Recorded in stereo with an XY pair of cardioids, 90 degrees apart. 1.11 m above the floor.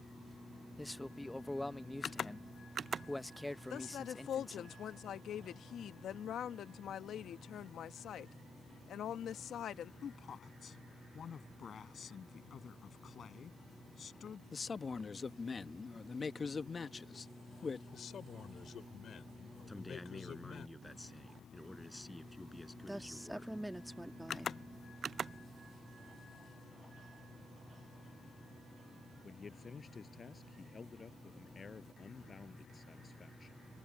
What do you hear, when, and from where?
0.8 s a man speaking: 5° left
3.7 s a woman speaking: 70° left
10.0 s a woman speaking: 55° left
14.5 s a man speaking: 35° left
17.9 s a man speaking: 60° left
19.7 s a man speaking: 10° left
22.9 s a woman speaking: 10° right
29.2 s a man speaking: 35° left